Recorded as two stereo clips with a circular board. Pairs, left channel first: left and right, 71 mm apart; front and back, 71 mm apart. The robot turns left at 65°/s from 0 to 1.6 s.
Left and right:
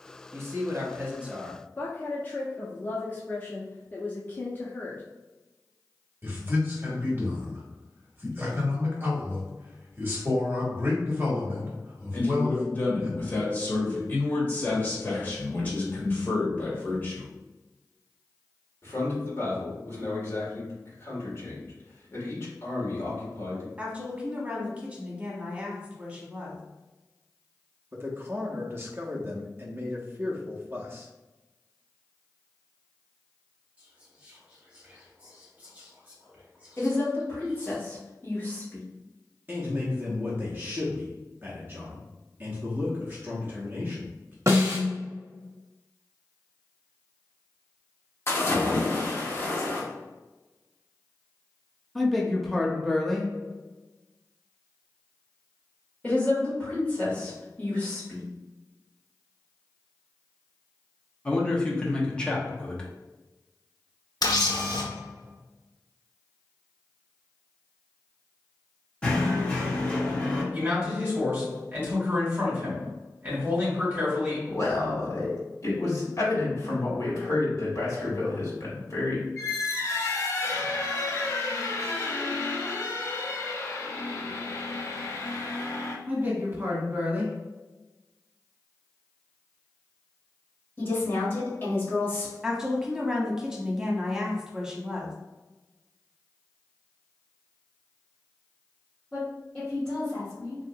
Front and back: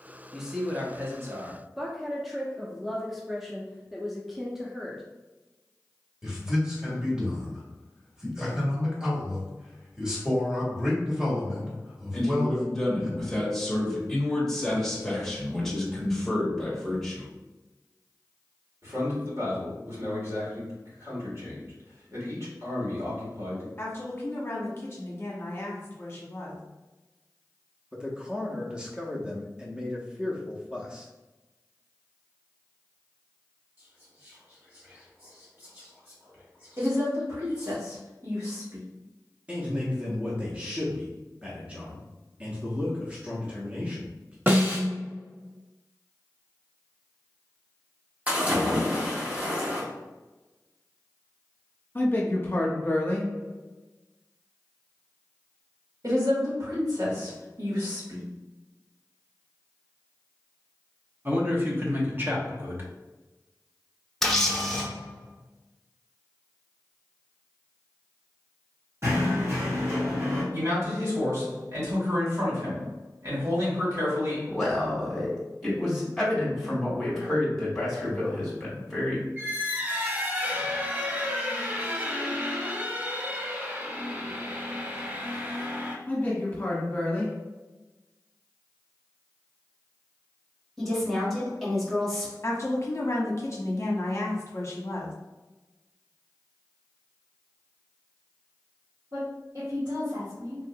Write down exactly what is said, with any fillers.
You see what our peasants are. Buck had a trick of love expression that was akin to hurt. If this can be done, the economic outlook is for a great development of and wealth. And you would have done it with that sort of inward satisfaction which is conferred by virtue. The front of the battle was now exactly counterchanged, that each army occupied... After looking around the kitchen again, I asked where she was. But the coroner discovered them and made a fearful fuss. It is of the princess you speak. And to make them what they should be, added John, and the look of strong determination. I beg your pardon, Burley. It is of the princess you speak. I wonder if you could make a chap good. He mounted his horse and took her in front of him, and holding her carefully... Well, it, it was evident from what we've heard that Baskerville has been very... I beg your pardon, Burley. He dismounted, and his girls... After looking around the kitchen again, I asked where she was. But if he does ask me,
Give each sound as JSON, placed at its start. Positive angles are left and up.
{"t": 0.3, "sound": "a man speaking", "azimuth_deg": -95, "distance_m": 0.7}
{"t": 1.8, "sound": "a woman speaking", "azimuth_deg": 95, "distance_m": 0.6}
{"t": 6.2, "sound": "a man speaking", "azimuth_deg": -105, "distance_m": 1.2}
{"t": 12.1, "sound": "a man speaking", "azimuth_deg": 75, "distance_m": 1.1}
{"t": 18.8, "sound": "a man speaking", "azimuth_deg": 140, "distance_m": 1.6}
{"t": 23.8, "sound": "a woman speaking", "azimuth_deg": -35, "distance_m": 1.0}
{"t": 27.9, "sound": "a man speaking", "azimuth_deg": -110, "distance_m": 0.7}
{"t": 33.8, "sound": "whispering", "azimuth_deg": -145, "distance_m": 1.3}
{"t": 36.8, "sound": "a woman speaking", "azimuth_deg": 150, "distance_m": 1.6}
{"t": 39.5, "sound": "a man speaking", "azimuth_deg": -125, "distance_m": 0.8}
{"t": 44.5, "sound": "a snare drum", "azimuth_deg": -125, "distance_m": 1.1}
{"t": 48.3, "sound": "a splash", "azimuth_deg": 120, "distance_m": 1.5}
{"t": 52.0, "sound": "a man speaking", "azimuth_deg": 5, "distance_m": 0.6}
{"t": 56.0, "sound": "a woman speaking", "azimuth_deg": 155, "distance_m": 1.9}
{"t": 61.2, "sound": "a man speaking", "azimuth_deg": 155, "distance_m": 0.8}
{"t": 64.2, "sound": "a camera shutter", "azimuth_deg": 85, "distance_m": 0.7}
{"t": 69.0, "sound": "knocking", "azimuth_deg": 160, "distance_m": 1.3}
{"t": 70.5, "sound": "a man speaking", "azimuth_deg": -155, "distance_m": 1.8}
{"t": 74.5, "sound": "a man speaking", "azimuth_deg": 95, "distance_m": 1.5}
{"t": 79.4, "sound": "a squeak", "azimuth_deg": 125, "distance_m": 0.6}
{"t": 86.1, "sound": "a man speaking", "azimuth_deg": -50, "distance_m": 1.3}
{"t": 90.8, "sound": "a woman speaking", "azimuth_deg": 85, "distance_m": 1.3}
{"t": 92.4, "sound": "a woman speaking", "azimuth_deg": -10, "distance_m": 0.8}
{"t": 99.1, "sound": "a woman speaking", "azimuth_deg": 165, "distance_m": 1.6}